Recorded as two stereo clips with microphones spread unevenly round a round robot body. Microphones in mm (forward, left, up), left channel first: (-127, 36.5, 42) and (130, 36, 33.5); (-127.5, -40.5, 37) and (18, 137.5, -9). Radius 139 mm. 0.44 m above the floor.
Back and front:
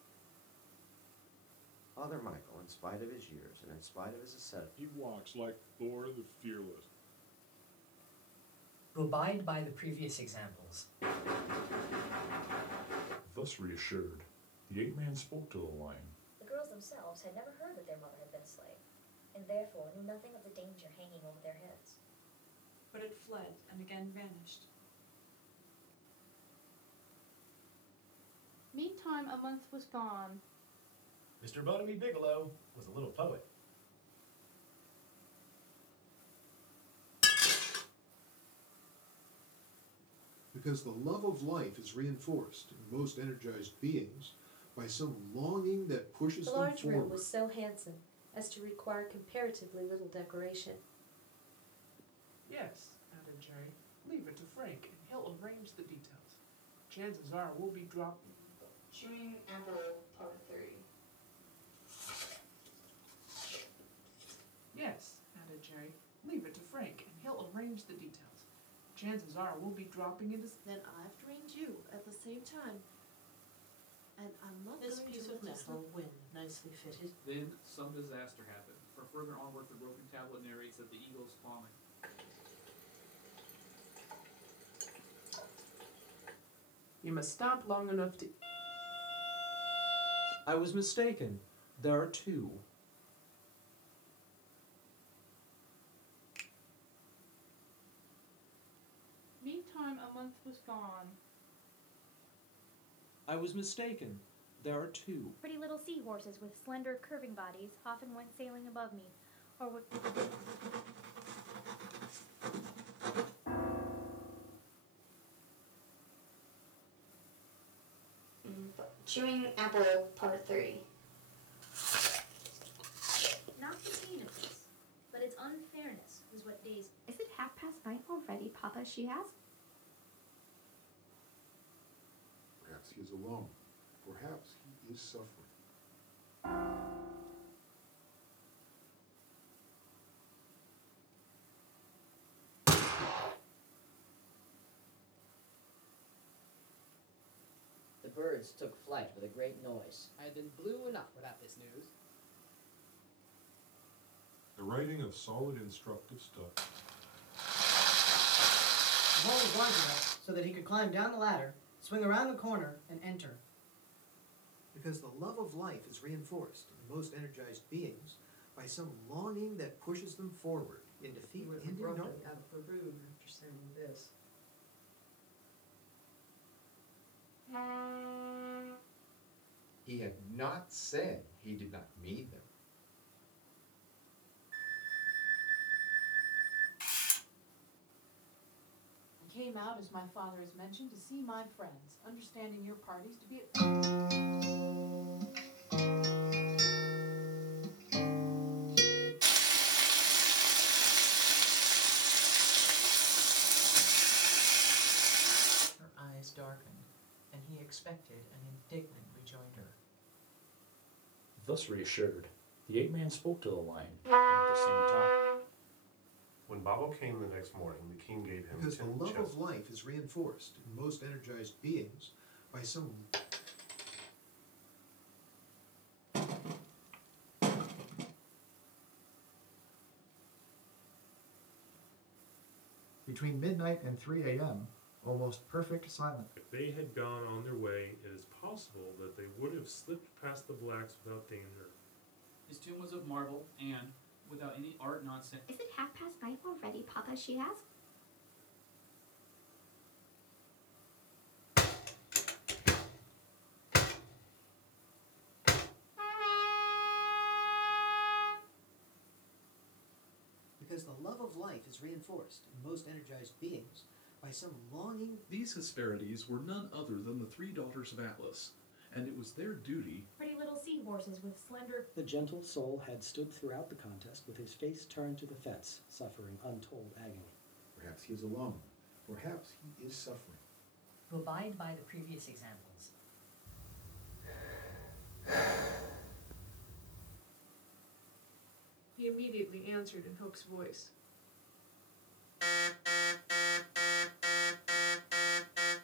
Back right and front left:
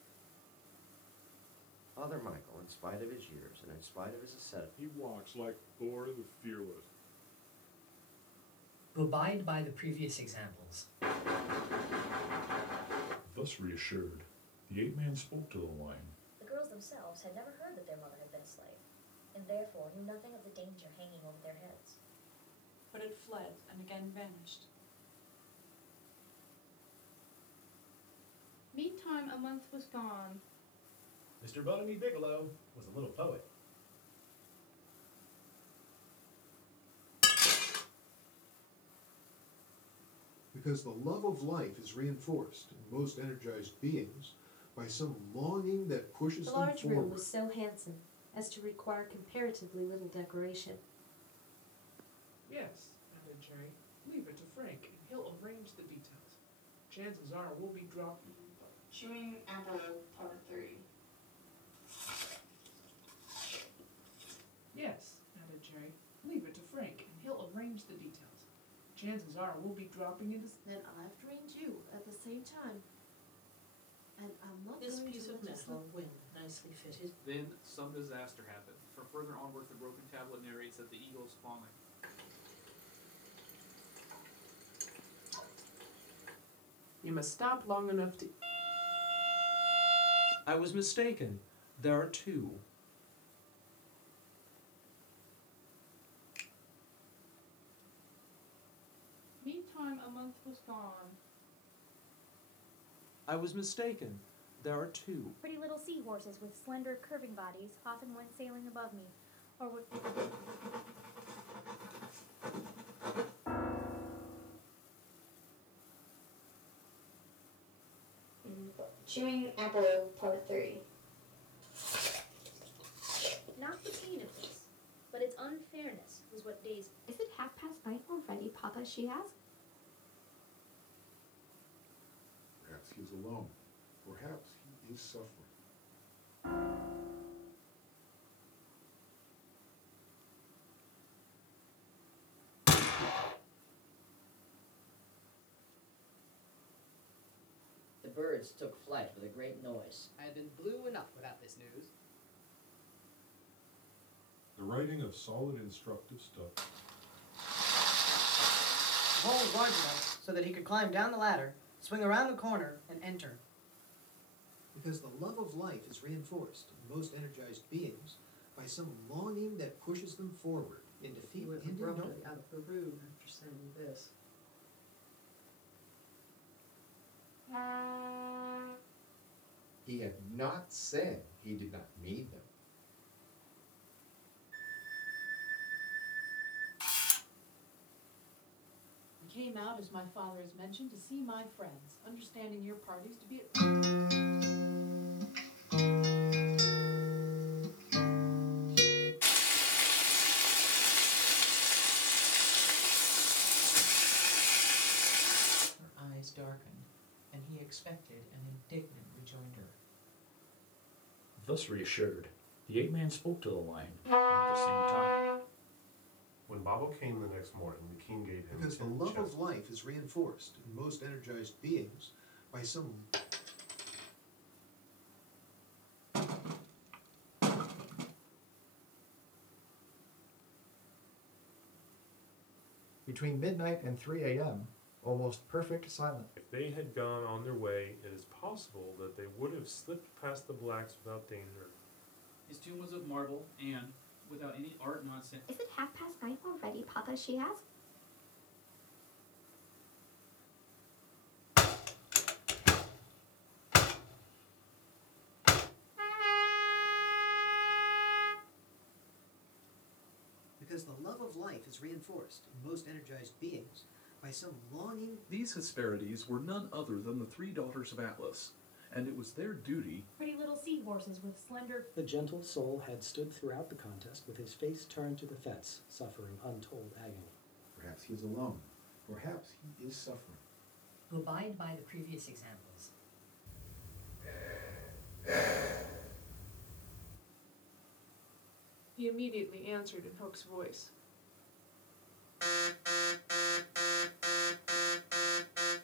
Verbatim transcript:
Father Michael, in spite of his years and in spite of his asceticism, he walks like Thor the Fearless. Who abide by the previous examples. Thus reassured, the ape man spoke to the lion. The girls themselves had never heard that their mother had been a slave, and therefore knew nothing of the danger hanging over their heads. But it fled and again vanished. Meantime, a month was gone. Mister Bonamy Bigelow was a little poet. Because the love of life is reinforced in most energized beings by some longing that pushes them forward. The large room was so handsome as to require comparatively little decoration. Yes, added Jerry. Leave it to Frank, and he'll arrange the details. Chances are we'll be dropping. Chewing Apple, Part three. Yes, added Jerry. Leave it to Frank, and he'll arrange the details. Chances are we'll be dropping into... Then I've drained you at the same time. And I'm not this going piece to of metal, when nicely fitted. Then some disaster happened, for further onward the broken tablet narrates that the eagle is falling. You must stop long enough to... I was mistaken. There are two. Meantime, a month was gone. I was mistaken. There are two. Pretty little seahorses with slender, curving bodies often went sailing above me, or would... Chewing Apple, Part three. Not the pain of this, but its unfairness is what dazed me. Is it half past nine already, Papa? She asked. Perhaps he is alone. Perhaps he is suffering. The birds took flight with a great noise. I had been blue enough without this news. The writing of solid, instructive stuff. The hole was large enough so that he could climb down the ladder, swing around the corner, and enter. Because the love of life is reinforced in most energized beings by some longing that pushes them forward in defeat. He was abruptly out of the room after saying this. He had not said he did not need them. I came out, as my father has mentioned, to see my friends, understanding your parties to be... Her eyes darkened, and he expected an indignant rejoinder. Thus reassured, the ape man spoke to the lion at the same time. When Babo came the next morning, the king gave him because the love of life is reinforced in most energized beings by some... Between midnight and three a m, almost perfect silence. If they had gone on their way, it is possible that they would have slipped past the blacks without danger. His tomb was of marble, and, without any art nonsense... Is it half past nine already, Papa? She asked. Because the love of life is reinforced in most energized beings by some longing... These Hesperides were none other than the three daughters of Atlas, and it was their duty... Pretty little seahorses with slender... The gentle soul had stood throughout the contest with his face turned to the fence, suffering untold agony. Perhaps he is alone. Perhaps he is suffering. Who abide by the previous examples. He immediately answered in Hoke's voice.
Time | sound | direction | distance
2.0 | a man speaking | 105° left | 1.1 m
4.8 | a man speaking | 40° right | 0.8 m
8.9 | a man speaking | 100° left | 2.5 m
11.0 | knocking | 125° left | 1.7 m
13.2 | a man speaking | 75° left | 1.6 m
16.4 | a woman speaking | 110° left | 3 m
22.9 | a woman speaking | 160° left | 1.6 m
28.7 | a woman speaking | 70° right | 0.9 m
31.4 | a man speaking | 25° right | 1.8 m
37.2 | dishes clattering | 175° right | 0.9 m
40.5 | a man speaking | 40° right | 1.0 m
46.5 | a woman speaking | 60° right | 1.5 m
52.5 | a woman speaking | 20° right | 1.9 m
58.2 | chewing | 145° left | 2 m
64.7 | a woman speaking | 5° right | 2 m
70.7 | a woman speaking | 30° left | 1.6 m
74.8 | a woman speaking | 105° left | 2.5 m
77.2 | a man speaking | 120° left | 1.6 m
82.0 | a running tap | 95° left | 2 m
87.0 | a woman speaking | 105° left | 1.5 m
88.4 | a violin | 115° left | 0.9 m
90.5 | a woman speaking | 115° right | 0.9 m
96.3 | a finger snap | 90° right | 0.8 m
99.4 | a woman speaking | 15° left | 1.2 m
103.3 | a woman speaking | 150° left | 0.7 m
105.4 | a woman speaking | 95° left | 0.9 m
109.9 | writing | 20° right | 0.7 m
113.5 | a piano | 140° left | 1.3 m
118.4 | chewing | 10° right | 0.7 m
123.6 | a woman speaking | 155° left | 2.5 m
127.1 | a woman speaking | 55° right | 1.1 m
132.6 | a man speaking | 40° right | 1.5 m
136.4 | a piano | 10° left | 1.7 m
142.7 | a gunshot | 80° right | 0.7 m
148.0 | a man speaking | 110° left | 1.8 m
150.2 | a man speaking | 130° right | 1.0 m
154.6 | a man speaking | 10° right | 2 m
156.6 | crumpling | 25° left | 0.6 m
159.2 | a man speaking | 135° left | 2.5 m
164.7 | a man speaking | 75° left | 1.5 m
171.4 | a woman speaking | 145° left | 2.5 m
177.5 | a trumpet | 125° left | 2.5 m
179.9 | a man speaking | 115° left | 2.5 m
184.5 | a flute | straight ahead | 0.7 m
186.8 | a camera shutter | 155° left | 1.1 m
189.2 | a woman speaking | 105° left | 2 m
193.5 | a guitar | 75° left | 1.5 m
199.2 | frying | 30° right | 0.9 m
205.8 | a woman speaking | 110° left | 3 m
211.4 | a man speaking | 60° right | 1.3 m
214.1 | a trumpet | 60° right | 1.2 m
216.5 | a man speaking | 10° left | 2 m
218.5 | a man speaking | 130° left | 2 m
223.1 | a dropped coin | 110° left | 2.5 m
226.1 | a thud | 65° left | 0.6 m
233.1 | a man speaking | 170° left | 1.5 m
236.4 | a man speaking | 155° left | 1.3 m
242.5 | a man speaking | 65° right | 1.5 m
245.5 | a woman speaking | 150° left | 1.7 m
251.6 | a door slam | 130° right | 0.7 m
256.0 | a trumpet | 110° left | 2.5 m
260.6 | a man speaking | 125° right | 1.0 m
265.3 | a man speaking | 145° left | 1.5 m
270.2 | a woman speaking | 115° left | 3 m
272.0 | a man speaking | 170° left | 0.8 m
277.8 | a man speaking | 55° left | 1.3 m
281.1 | a man speaking | 95° left | 2.5 m
283.5 | breathing | 150° left | 2.5 m
289.0 | a woman speaking | 160° left | 1.4 m
292.4 | an alarm | 120° left | 3 m